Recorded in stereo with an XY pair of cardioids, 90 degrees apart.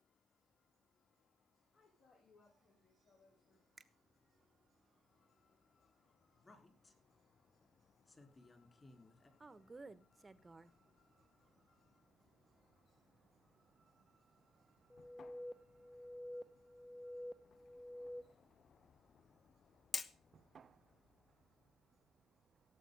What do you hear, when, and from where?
1.7 s a woman speaking: 60° left, 3.5 m; by 3.7 s 55° left, 6.5 m
3.8 s a finger snap: 30° right, 0.9 m
6.3 s a woman speaking: 25° left, 4 m
9.4 s a woman speaking: 25° right, 1.1 m
14.9 s an alarm: 15° left, 1.1 m
19.9 s hammering: 35° left, 1.1 m